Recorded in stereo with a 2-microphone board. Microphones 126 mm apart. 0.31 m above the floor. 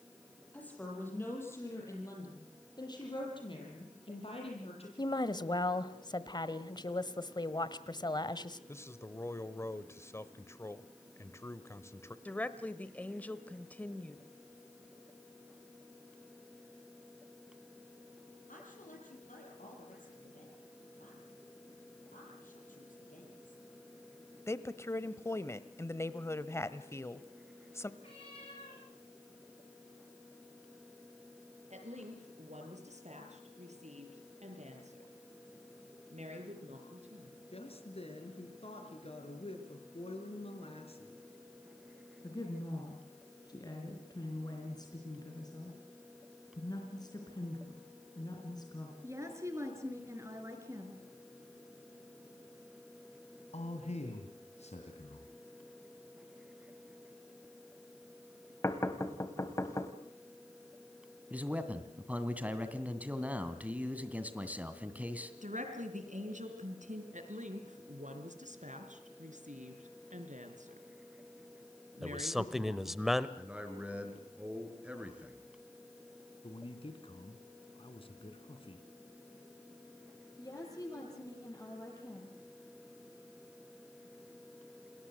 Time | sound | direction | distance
0.5 | a woman speaking | 10° left (ahead or behind) | 9.5 m
5.0 | a woman speaking | 35° left (ahead or behind) | 1.4 m
8.7 | a man speaking | 20° left (ahead or behind) | 1.1 m
12.2 | a woman speaking | 10° left (ahead or behind) | 1.3 m
18.5 | a woman speaking | 85° left | 9 m
24.5 | a woman speaking | 20° left (ahead or behind) | 1.2 m
28.0 | a cat meowing | 45° left (ahead or behind) | 8.5 m
31.7 | a woman speaking | 60° right (ahead or behind) | 6.5 m
37.5 | a woman speaking | 50° left (ahead or behind) | 4.5 m
42.2 | a woman speaking | 30° left (ahead or behind) | 4 m
49.0 | a woman speaking | 20° right (ahead or behind) | 5 m
53.5 | a man speaking | 55° left (ahead or behind) | 2.5 m
58.6 | knocking | 20° left (ahead or behind) | 1.8 m
61.3 | a man speaking | 10° right (ahead or behind) | 2.5 m
65.4 | a woman speaking | 70° right (ahead or behind) | 4 m
67.1 | a woman speaking | 70° right (ahead or behind) | 3.5 m
72.0 | a man speaking | centre (ahead or behind) | 1.0 m
73.4 | a man speaking | 10° right (ahead or behind) | 5 m
76.4 | a man speaking | 45° left (ahead or behind) | 3 m
80.4 | a woman speaking | 30° left (ahead or behind) | 9 m